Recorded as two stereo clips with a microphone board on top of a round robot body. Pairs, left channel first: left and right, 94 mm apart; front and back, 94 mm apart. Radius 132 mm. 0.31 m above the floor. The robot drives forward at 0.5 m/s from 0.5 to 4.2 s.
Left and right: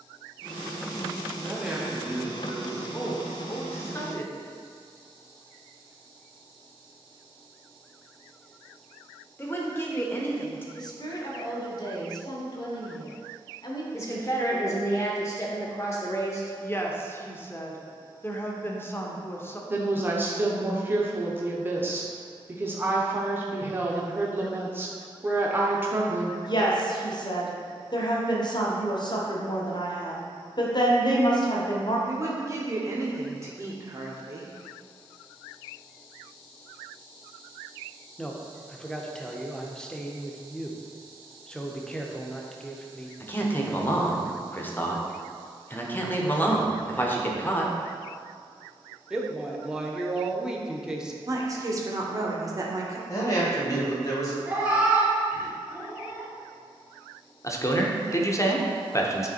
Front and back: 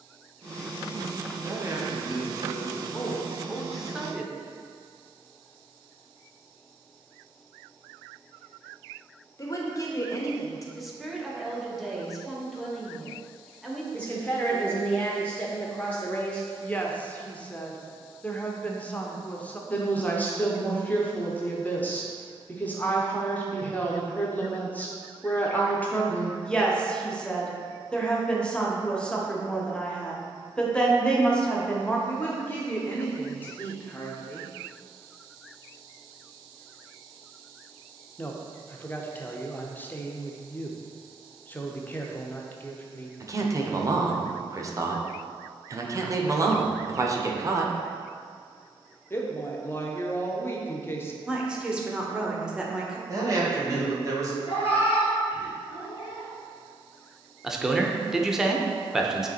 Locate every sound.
1.4 s a man speaking: 155° right, 1.1 m; by 2.8 s 170° right, 1.5 m
2.9 s a woman speaking: 55° left, 1.2 m; by 4.5 s 115° left, 1.2 m
9.4 s a woman speaking: 35° left, 1.1 m
10.8 s a woman speaking: 90° left, 1.6 m
13.9 s a woman speaking: 65° left, 1.0 m
16.6 s a woman speaking: 60° left, 1.1 m
19.7 s a woman speaking: 50° right, 1.0 m
26.4 s a woman speaking: 75° left, 1.4 m
32.1 s a woman speaking: 60° right, 1.0 m
38.2 s a man speaking: 25° left, 1.0 m
43.2 s a man speaking: 145° left, 1.2 m
49.1 s a woman speaking: 15° right, 1.0 m
51.2 s a woman speaking: 105° right, 1.5 m
53.1 s a man speaking: 135° left, 2 m
54.4 s a cat meowing: 20° right, 2.5 m
57.4 s a man speaking: 100° left, 1.0 m